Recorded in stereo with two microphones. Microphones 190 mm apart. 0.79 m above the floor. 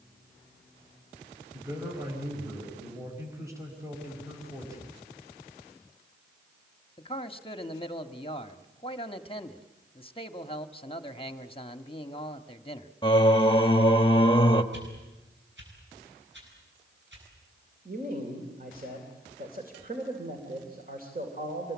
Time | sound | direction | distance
1.5 | a man speaking | 15° right (ahead or behind) | 5 m
7.0 | a man speaking | 30° left (ahead or behind) | 1.4 m
13.0 | singing | 25° left (ahead or behind) | 1.3 m
14.7 | a whoosh | 70° right (ahead or behind) | 9 m
17.9 | a man speaking | 45° right (ahead or behind) | 3 m